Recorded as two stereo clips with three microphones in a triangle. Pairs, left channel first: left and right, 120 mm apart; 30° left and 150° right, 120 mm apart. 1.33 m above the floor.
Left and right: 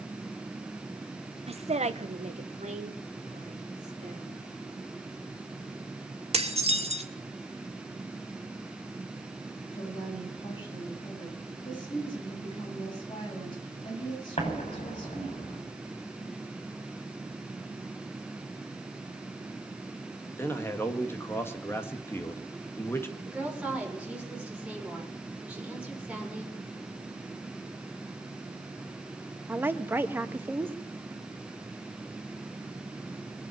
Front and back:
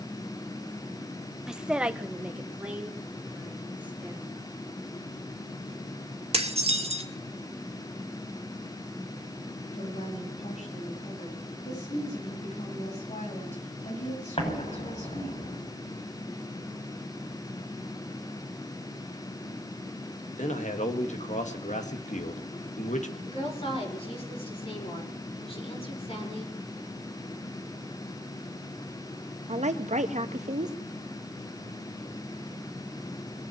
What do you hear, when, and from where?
1.5 s a woman speaking: 65° right, 0.7 m; by 4.5 s 70° right, 4.5 m
6.3 s dishes clattering: 120° right, 1.8 m
9.7 s a woman speaking: 40° left, 8.5 m
14.4 s an explosion: 60° left, 5.5 m
20.4 s a man speaking: 20° left, 2.0 m
23.2 s a woman speaking: 10° right, 5.5 m
29.5 s a woman speaking: 165° right, 1.3 m